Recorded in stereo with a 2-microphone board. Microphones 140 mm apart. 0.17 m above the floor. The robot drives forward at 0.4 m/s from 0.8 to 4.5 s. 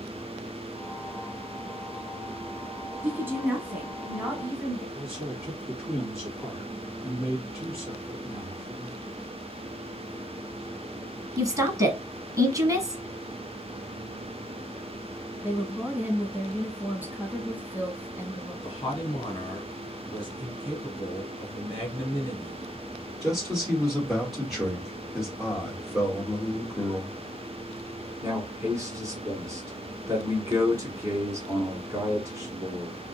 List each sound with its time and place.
3.0 s a woman speaking: 15° right (ahead or behind), 1.1 m
4.9 s a man speaking: 25° left (ahead or behind), 2.5 m
11.4 s a woman speaking: 25° right (ahead or behind), 1.2 m
15.4 s a woman speaking: 10° right (ahead or behind), 1.3 m
18.6 s a man speaking: 40° left (ahead or behind), 1.4 m
23.2 s a man speaking: centre (ahead or behind), 2.5 m
28.2 s a man speaking: 25° right (ahead or behind), 1.5 m